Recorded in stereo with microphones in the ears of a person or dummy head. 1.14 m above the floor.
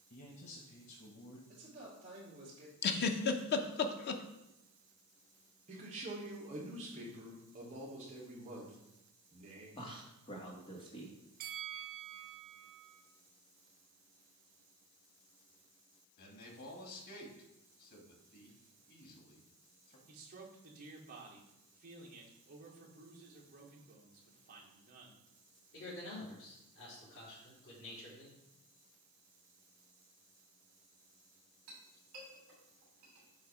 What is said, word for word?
He anticipates reward. It's about time he was getting. He could show you a newspaper of almost every month. Nay. Ah, growled Thisbe. And they've all escaped, said the thief easily. He stroked the dear body, feeling it over for bruises or broken bones, but finding none. Bigger than ours? Asked Lukashka good-naturedly.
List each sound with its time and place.
0.1 s a man speaking: 40° left (ahead or behind), 1.2 m
1.5 s a woman speaking: 35° right (ahead or behind), 2.5 m
2.8 s a giggle: 60° left (ahead or behind), 0.6 m
5.7 s a man speaking: 35° right (ahead or behind), 1.3 m
9.8 s a man speaking: 30° left (ahead or behind), 1.4 m
11.4 s a bell: 45° right (ahead or behind), 0.8 m
16.2 s a man speaking: 55° left (ahead or behind), 2 m
20.1 s a man speaking: 40° right (ahead or behind), 1.3 m
25.7 s a man speaking: 80° left, 3.5 m
31.7 s a clink: 60° right (ahead or behind), 3 m